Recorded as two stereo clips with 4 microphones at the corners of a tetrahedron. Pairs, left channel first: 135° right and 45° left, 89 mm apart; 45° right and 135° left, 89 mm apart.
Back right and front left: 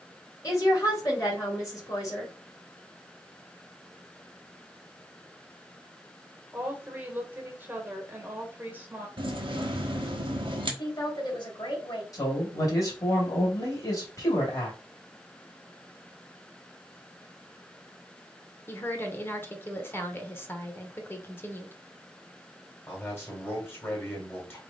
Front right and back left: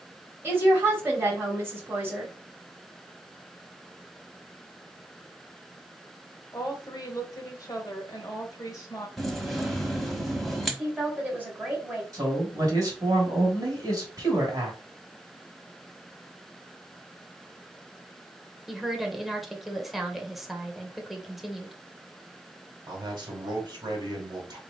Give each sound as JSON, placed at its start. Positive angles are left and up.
{"t": 0.4, "sound": "a woman speaking", "azimuth_deg": -170, "distance_m": 2.0}
{"t": 6.5, "sound": "a woman speaking", "azimuth_deg": -15, "distance_m": 1.4}
{"t": 9.2, "sound": "keys jangling", "azimuth_deg": 40, "distance_m": 1.1}
{"t": 10.8, "sound": "a woman speaking", "azimuth_deg": -155, "distance_m": 1.9}
{"t": 12.1, "sound": "a man speaking", "azimuth_deg": 180, "distance_m": 1.9}
{"t": 18.7, "sound": "a woman speaking", "azimuth_deg": -135, "distance_m": 0.9}
{"t": 22.9, "sound": "a man speaking", "azimuth_deg": 165, "distance_m": 2.0}